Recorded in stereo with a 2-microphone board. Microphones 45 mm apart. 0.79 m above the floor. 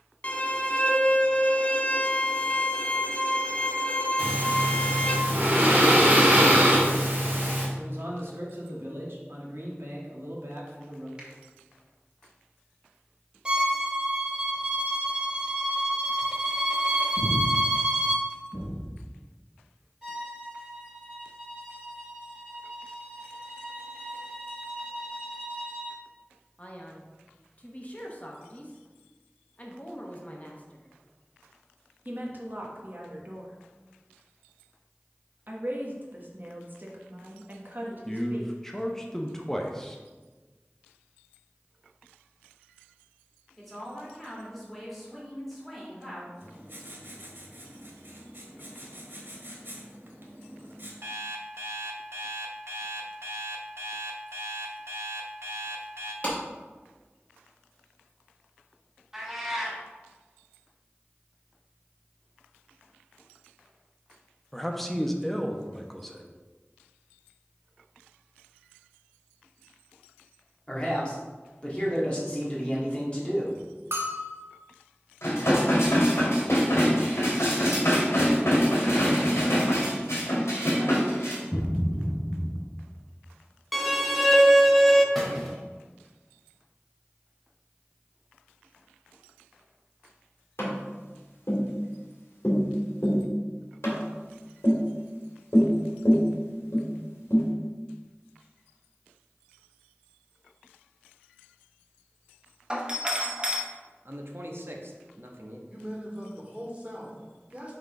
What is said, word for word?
Ion. To be sure, Socrates. And Homer was my master. He meant to lock the outer door. I raised this nailed stick of mine and cut it to his feet. You've charged them twice. It's all on account of this way of swinging and swaying about. Perhaps he is ill, Michael said. Perhaps, but here there doesn't seem to be anything to do. On the twenty-sixth, nothing in. You men have left the whole South. Gas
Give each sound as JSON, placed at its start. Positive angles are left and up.
{"t": 0.2, "sound": "a violin", "side_deg": 30, "distance_m": 0.5}
{"t": 4.2, "sound": "breathing", "side_deg": -40, "distance_m": 1.5}
{"t": 7.8, "sound": "a man speaking", "side_deg": -60, "distance_m": 1.4}
{"t": 11.2, "sound": "a finger snap", "side_deg": -20, "distance_m": 1.6}
{"t": 13.4, "sound": "a violin", "side_deg": -20, "distance_m": 0.8}
{"t": 17.2, "sound": "breathing", "side_deg": 35, "distance_m": 2.5}
{"t": 20.0, "sound": "a violin", "side_deg": -15, "distance_m": 1.7}
{"t": 26.6, "sound": "a man speaking", "side_deg": 35, "distance_m": 1.0}
{"t": 32.0, "sound": "a woman speaking", "side_deg": -45, "distance_m": 1.2}
{"t": 38.0, "sound": "a man speaking", "side_deg": 10, "distance_m": 0.7}
{"t": 43.6, "sound": "a woman speaking", "side_deg": 0, "distance_m": 2.5}
{"t": 46.4, "sound": "writing", "side_deg": -50, "distance_m": 1.4}
{"t": 51.0, "sound": "an alarm clock", "side_deg": -70, "distance_m": 0.9}
{"t": 56.2, "sound": "a clap", "side_deg": 30, "distance_m": 2.5}
{"t": 59.1, "sound": "a cat meowing", "side_deg": -10, "distance_m": 2.0}
{"t": 64.5, "sound": "a man speaking", "side_deg": 5, "distance_m": 0.7}
{"t": 70.7, "sound": "a man speaking", "side_deg": 25, "distance_m": 2.0}
{"t": 73.9, "sound": "a bell", "side_deg": -60, "distance_m": 1.1}
{"t": 75.2, "sound": "dishes clattering", "side_deg": 70, "distance_m": 2.5}
{"t": 81.5, "sound": "a thud", "side_deg": 30, "distance_m": 0.9}
{"t": 83.7, "sound": "a violin", "side_deg": 0, "distance_m": 0.5}
{"t": 85.2, "sound": "a squeak", "side_deg": 5, "distance_m": 1.2}
{"t": 90.6, "sound": "tapping", "side_deg": 65, "distance_m": 2.0}
{"t": 93.8, "sound": "tapping", "side_deg": 75, "distance_m": 1.9}
{"t": 102.7, "sound": "a doorbell", "side_deg": -20, "distance_m": 1.0}
{"t": 104.0, "sound": "a man speaking", "side_deg": -60, "distance_m": 0.8}
{"t": 105.7, "sound": "a man speaking", "side_deg": -30, "distance_m": 1.8}